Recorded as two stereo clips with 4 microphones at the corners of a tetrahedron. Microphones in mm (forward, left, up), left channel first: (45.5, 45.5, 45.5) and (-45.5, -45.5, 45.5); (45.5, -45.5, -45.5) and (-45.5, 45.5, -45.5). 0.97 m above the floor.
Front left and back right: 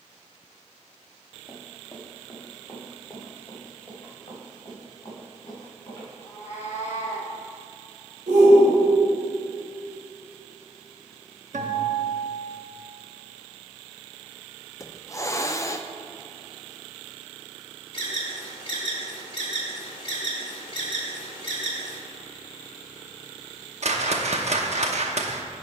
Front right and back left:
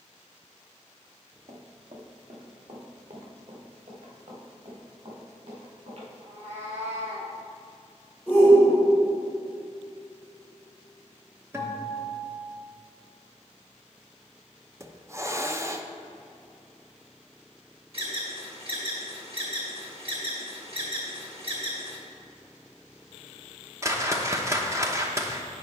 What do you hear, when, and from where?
1.5 s running footsteps: 140° left, 1.9 m; by 6.1 s 100° left, 5 m
6.2 s a cat meowing: 115° left, 3 m
8.3 s a shout: 135° right, 3 m
11.5 s a guitar: 155° right, 1.1 m
14.8 s a hiss: 95° left, 0.5 m
17.9 s an alarm: 95° left, 2.0 m
23.8 s a whoosh: 160° right, 0.8 m